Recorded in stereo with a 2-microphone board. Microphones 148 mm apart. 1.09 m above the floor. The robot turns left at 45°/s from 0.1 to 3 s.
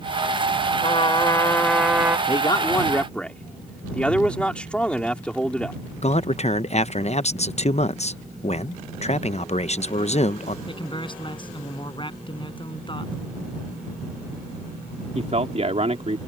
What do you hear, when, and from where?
0.8 s a trumpet: 45° left; by 2.2 s 15° right
2.3 s a man speaking: 40° left; by 5.8 s 5° left
6.0 s a man speaking: 50° left (ahead or behind)
10.7 s a man speaking: 35° left (ahead or behind)
15.2 s a man speaking: 50° right (ahead or behind)